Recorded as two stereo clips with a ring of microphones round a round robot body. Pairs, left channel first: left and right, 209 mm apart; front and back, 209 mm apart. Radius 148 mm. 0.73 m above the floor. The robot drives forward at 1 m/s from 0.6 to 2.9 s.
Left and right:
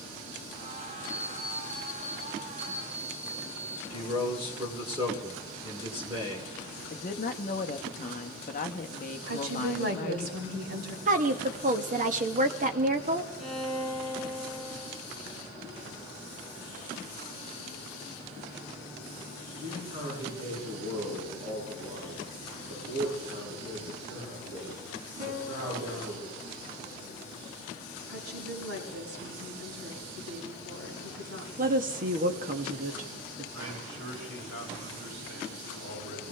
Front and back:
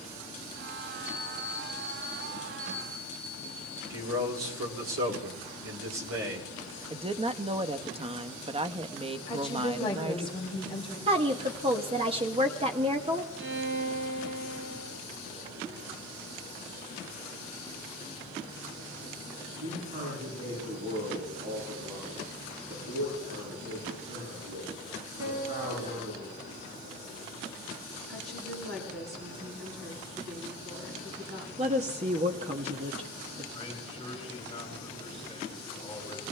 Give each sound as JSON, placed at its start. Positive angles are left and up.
{"t": 1.0, "sound": "an alarm clock", "azimuth_deg": -100, "distance_m": 9.0}
{"t": 3.9, "sound": "a man speaking", "azimuth_deg": -165, "distance_m": 2.5}
{"t": 6.9, "sound": "a woman speaking", "azimuth_deg": 125, "distance_m": 0.8}
{"t": 9.3, "sound": "a woman speaking", "azimuth_deg": -90, "distance_m": 4.0}
{"t": 11.1, "sound": "a woman speaking", "azimuth_deg": -125, "distance_m": 0.9}
{"t": 13.4, "sound": "a violin", "azimuth_deg": 180, "distance_m": 1.4}
{"t": 19.6, "sound": "a man speaking", "azimuth_deg": -160, "distance_m": 9.0}
{"t": 25.2, "sound": "a piano", "azimuth_deg": -145, "distance_m": 8.0}
{"t": 28.1, "sound": "a woman speaking", "azimuth_deg": -120, "distance_m": 7.0}
{"t": 31.6, "sound": "a woman speaking", "azimuth_deg": -125, "distance_m": 1.1}
{"t": 33.5, "sound": "a man speaking", "azimuth_deg": -90, "distance_m": 9.0}